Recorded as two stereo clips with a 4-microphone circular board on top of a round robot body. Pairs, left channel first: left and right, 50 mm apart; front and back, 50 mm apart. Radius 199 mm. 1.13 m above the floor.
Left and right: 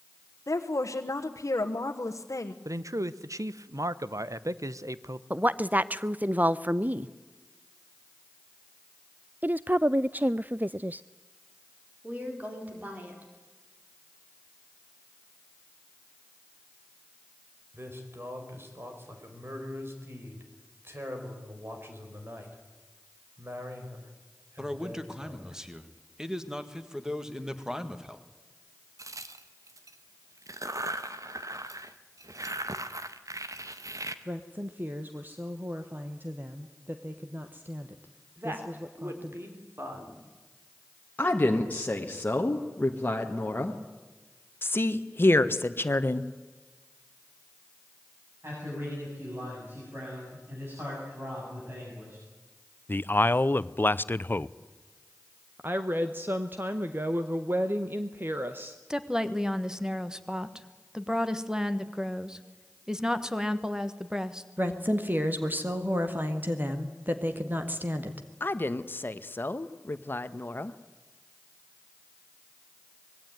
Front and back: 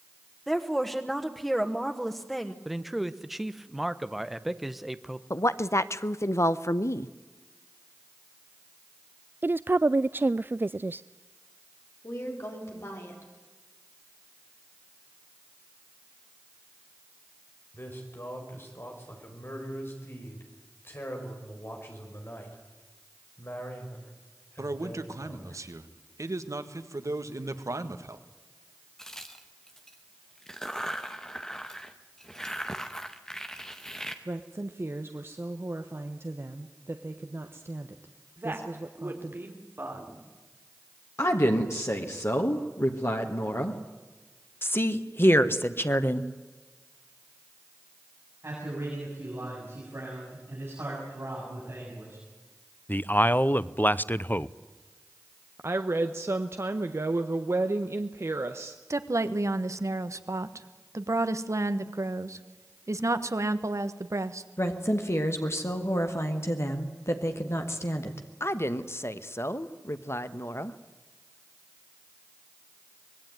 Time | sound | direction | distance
0.5 | a woman speaking | 85° left | 1.4 m
2.6 | a man speaking | 95° right | 0.9 m
5.3 | a woman speaking | 30° right | 0.8 m
9.4 | a woman speaking | 140° right | 0.5 m
12.0 | a woman speaking | 30° right | 4.5 m
17.7 | a man speaking | 45° right | 5 m
24.6 | a man speaking | 170° right | 2.0 m
29.0 | a crack | 80° right | 0.7 m
34.2 | a woman speaking | 140° right | 1.5 m
38.4 | a woman speaking | 130° right | 4 m
41.2 | a woman speaking | 30° left | 1.8 m
44.6 | a woman speaking | 45° left | 1.4 m
48.4 | a man speaking | 135° right | 7.5 m
52.9 | a man speaking | 50° left | 1.0 m
55.6 | a woman speaking | 140° right | 0.9 m
58.9 | a woman speaking | 170° right | 1.6 m
64.6 | a woman speaking | 35° right | 1.9 m
68.4 | a woman speaking | 40° left | 1.1 m